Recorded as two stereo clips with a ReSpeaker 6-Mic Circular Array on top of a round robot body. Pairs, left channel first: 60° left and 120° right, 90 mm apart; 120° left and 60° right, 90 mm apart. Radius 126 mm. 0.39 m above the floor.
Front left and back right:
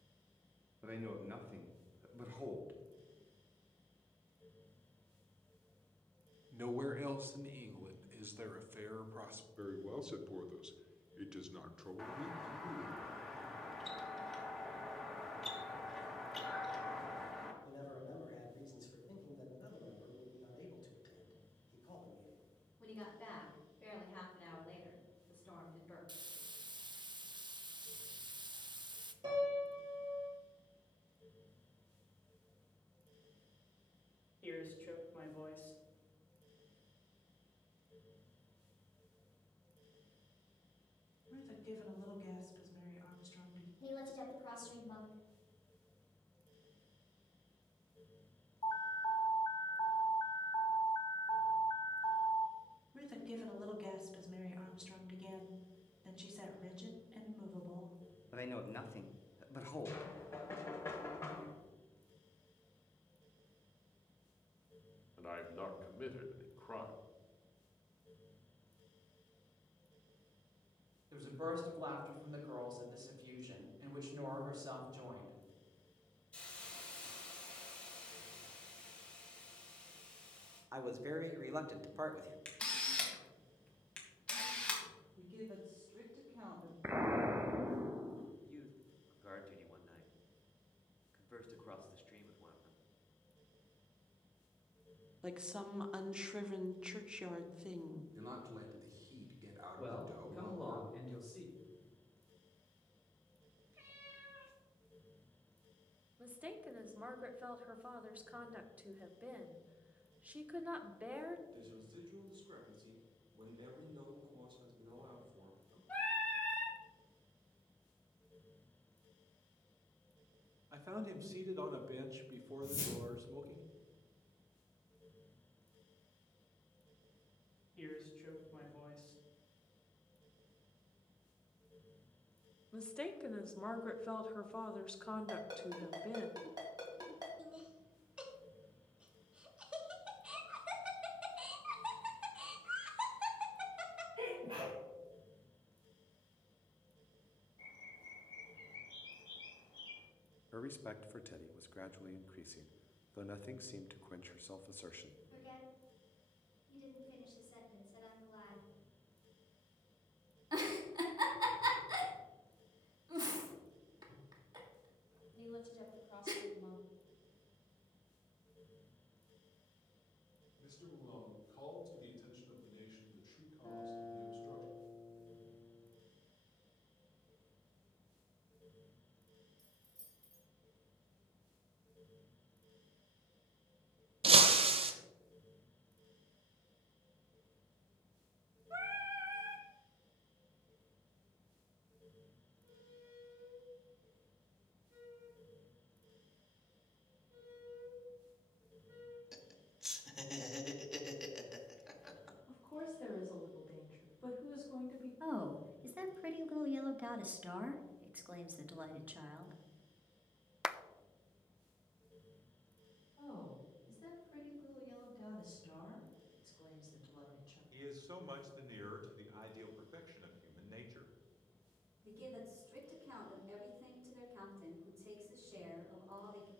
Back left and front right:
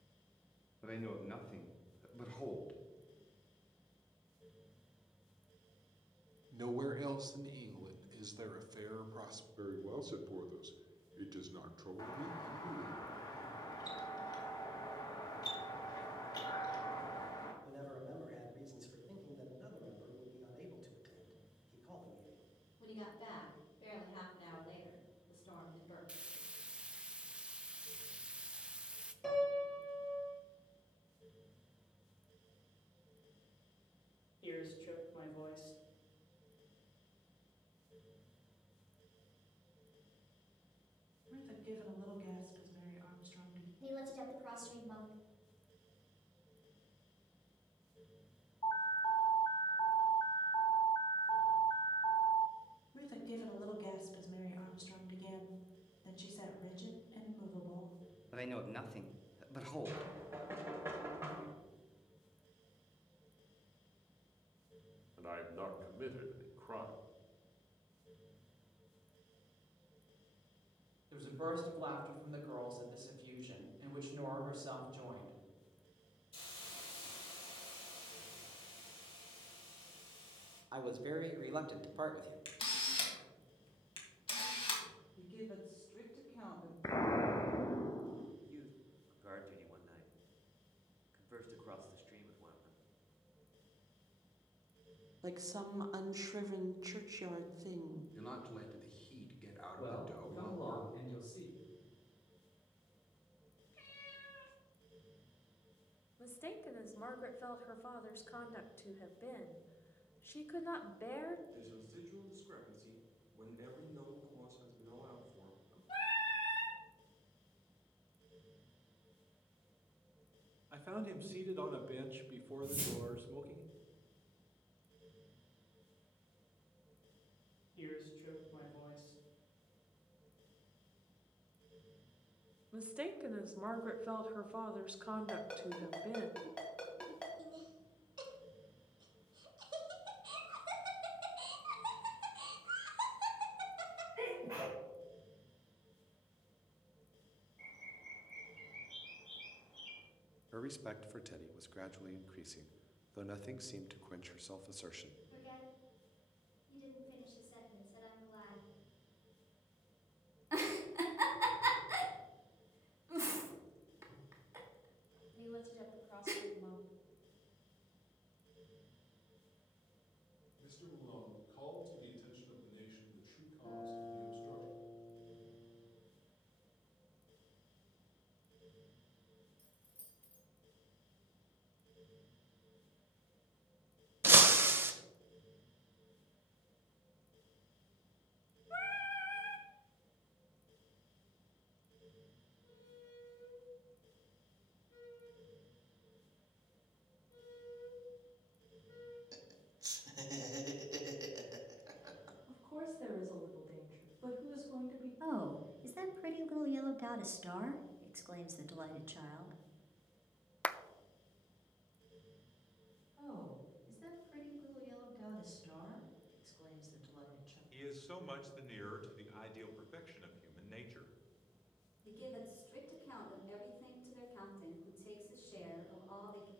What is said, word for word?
But I know of nothing but hope. Nowhere else in England is there a fair prospect. Very well, said Porthos. It does not trouble me. When he got back, barely half an hour later, the storm had burst. Tears choked my voice. Martha gave it a little gasp as Mary Armstrong did. He lifted up the prostrate monk. Martha gave it a little gasp as Mary Armstrong began. Then she sat rigid and immovable. But I know of nothing but hope. And I have not committed any crime. There was a burst of laughter from the girls at this effusion, in which Nora herself joined. I was very reluctant to part with him. He gave a strict account of... You, guard duty one night, conversed across the stream with one of them. Like some unshriven churchyard thing. You're not to let the heat get out well, of the dough. Well, come along and you'll see. Mistaken as Margaret felt her father's conduct to have been, she could not bear... There's a residual discrepancy when every known clause has been allowed for. I found him seated on a bench before the door, smoking. Tears choked my voice. Mistaken as Margaret felt her father's conduct to have been, her respect for Teddy was gradually increasing, though nothing seemed to quench her self-assertion. Forget it. You didn't finish the sentence, and I'm glad. He lifted up the cross-street monk. Mister Malone called to the attention of the nation the true cause of the obstruction. Of course there is a little danger, but who is going to be... Oh, is that pretty little yellow dot a star? Exclaims the delighted child. Oh, is that pretty little yellow dot a star? Exclaims the delighted child. He is so much the nearer to the ideal perfection of human nature. They give a strict account of everything to their captain, who takes a share of all they can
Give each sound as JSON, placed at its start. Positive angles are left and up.
{"t": 0.8, "sound": "a man speaking", "azimuth_deg": -170, "distance_m": 1.3}
{"t": 6.5, "sound": "a man speaking", "azimuth_deg": -65, "distance_m": 1.1}
{"t": 9.6, "sound": "a man speaking", "azimuth_deg": -40, "distance_m": 1.3}
{"t": 12.0, "sound": "a doorbell", "azimuth_deg": 150, "distance_m": 2.5}
{"t": 17.6, "sound": "a man speaking", "azimuth_deg": 25, "distance_m": 3.5}
{"t": 22.8, "sound": "a woman speaking", "azimuth_deg": 135, "distance_m": 4.0}
{"t": 26.1, "sound": "frying", "azimuth_deg": -135, "distance_m": 0.8}
{"t": 29.2, "sound": "a piano", "azimuth_deg": -155, "distance_m": 3.0}
{"t": 34.4, "sound": "a man speaking", "azimuth_deg": 125, "distance_m": 2.5}
{"t": 41.3, "sound": "a woman speaking", "azimuth_deg": 10, "distance_m": 4.5}
{"t": 43.8, "sound": "a woman speaking", "azimuth_deg": 20, "distance_m": 4.0}
{"t": 48.6, "sound": "an alarm", "azimuth_deg": 90, "distance_m": 1.6}
{"t": 52.9, "sound": "a woman speaking", "azimuth_deg": 160, "distance_m": 3.0}
{"t": 58.3, "sound": "a man speaking", "azimuth_deg": 40, "distance_m": 1.2}
{"t": 59.9, "sound": "knocking", "azimuth_deg": 0, "distance_m": 1.6}
{"t": 65.2, "sound": "a man speaking", "azimuth_deg": -10, "distance_m": 1.7}
{"t": 71.1, "sound": "a woman speaking", "azimuth_deg": -85, "distance_m": 3.0}
{"t": 76.3, "sound": "a hiss", "azimuth_deg": 140, "distance_m": 4.5}
{"t": 80.7, "sound": "a man speaking", "azimuth_deg": -70, "distance_m": 1.4}
{"t": 82.5, "sound": "a camera shutter", "azimuth_deg": 140, "distance_m": 2.5}
{"t": 85.2, "sound": "a woman speaking", "azimuth_deg": -170, "distance_m": 2.0}
{"t": 86.8, "sound": "an explosion", "azimuth_deg": 175, "distance_m": 0.7}
{"t": 88.4, "sound": "a man speaking", "azimuth_deg": -10, "distance_m": 1.9}
{"t": 95.2, "sound": "a woman speaking", "azimuth_deg": -45, "distance_m": 1.2}
{"t": 98.2, "sound": "a man speaking", "azimuth_deg": -160, "distance_m": 3.0}
{"t": 99.8, "sound": "a man speaking", "azimuth_deg": 150, "distance_m": 2.0}
{"t": 103.7, "sound": "a cat meowing", "azimuth_deg": 180, "distance_m": 1.8}
{"t": 106.2, "sound": "a woman speaking", "azimuth_deg": 175, "distance_m": 1.4}
{"t": 111.5, "sound": "a man speaking", "azimuth_deg": -110, "distance_m": 3.5}
{"t": 115.9, "sound": "singing", "azimuth_deg": 135, "distance_m": 4.5}
{"t": 120.7, "sound": "a man speaking", "azimuth_deg": -110, "distance_m": 1.5}
{"t": 122.6, "sound": "a whoosh", "azimuth_deg": 10, "distance_m": 2.5}
{"t": 127.8, "sound": "a man speaking", "azimuth_deg": 140, "distance_m": 3.0}
{"t": 132.7, "sound": "a woman speaking", "azimuth_deg": -5, "distance_m": 1.2}
{"t": 135.3, "sound": "a ringtone", "azimuth_deg": -160, "distance_m": 2.5}
{"t": 137.4, "sound": "laughter", "azimuth_deg": -45, "distance_m": 2.5}
{"t": 144.2, "sound": "a sneeze", "azimuth_deg": -115, "distance_m": 4.5}
{"t": 147.6, "sound": "a bird", "azimuth_deg": 35, "distance_m": 4.5}
{"t": 150.5, "sound": "a man speaking", "azimuth_deg": 30, "distance_m": 0.9}
{"t": 155.3, "sound": "a woman speaking", "azimuth_deg": 90, "distance_m": 5.0}
{"t": 160.5, "sound": "a giggle", "azimuth_deg": -105, "distance_m": 2.0}
{"t": 165.3, "sound": "a woman speaking", "azimuth_deg": 60, "distance_m": 3.5}
{"t": 170.6, "sound": "a man speaking", "azimuth_deg": 95, "distance_m": 4.5}
{"t": 173.6, "sound": "a guitar", "azimuth_deg": 115, "distance_m": 3.0}
{"t": 179.6, "sound": "keys jangling", "azimuth_deg": -170, "distance_m": 2.5}
{"t": 184.2, "sound": "breaking glass", "azimuth_deg": -130, "distance_m": 0.7}
{"t": 188.7, "sound": "singing", "azimuth_deg": -175, "distance_m": 1.1}
{"t": 192.6, "sound": "a squeak", "azimuth_deg": 180, "distance_m": 1.9}
{"t": 199.3, "sound": "laughter", "azimuth_deg": -35, "distance_m": 2.0}
{"t": 202.5, "sound": "a woman speaking", "azimuth_deg": -10, "distance_m": 2.5}
{"t": 205.2, "sound": "a woman speaking", "azimuth_deg": -75, "distance_m": 1.5}
{"t": 210.6, "sound": "a clap", "azimuth_deg": 170, "distance_m": 0.5}
{"t": 213.2, "sound": "a woman speaking", "azimuth_deg": 30, "distance_m": 3.5}
{"t": 217.7, "sound": "a man speaking", "azimuth_deg": -155, "distance_m": 1.5}
{"t": 222.0, "sound": "a woman speaking", "azimuth_deg": -175, "distance_m": 5.0}